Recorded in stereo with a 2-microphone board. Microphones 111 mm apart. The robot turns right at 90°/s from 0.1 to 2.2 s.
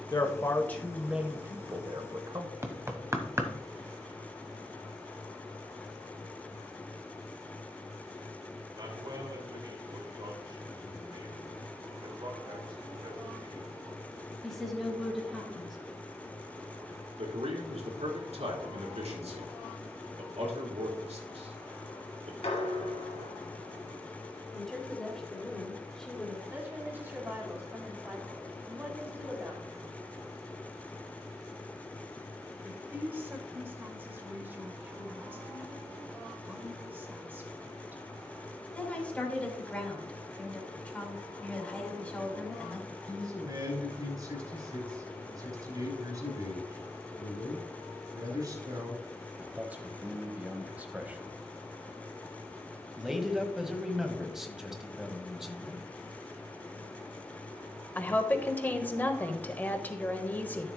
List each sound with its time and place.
0.1 s a man speaking: 100° left, 0.9 m; by 2.5 s 75° right, 0.9 m
2.6 s knocking: 25° right (ahead or behind), 1.1 m
8.7 s a man speaking: 45° right (ahead or behind), 4 m
14.4 s a woman speaking: centre (ahead or behind), 3 m
17.2 s a man speaking: 70° right (ahead or behind), 3.5 m
22.4 s dishes clattering: 65° left (ahead or behind), 1.9 m
24.5 s a woman speaking: 5° left (ahead or behind), 1.9 m
26.5 s a woman speaking: 20° right (ahead or behind), 2.5 m
32.6 s a woman speaking: 20° right (ahead or behind), 1.4 m
38.8 s a woman speaking: 15° left (ahead or behind), 2.5 m
43.1 s a man speaking: 30° right (ahead or behind), 4.5 m
49.4 s a man speaking: 15° right (ahead or behind), 1.4 m
53.0 s a man speaking: 5° right (ahead or behind), 1.5 m
58.0 s a woman speaking: 15° left (ahead or behind), 1.1 m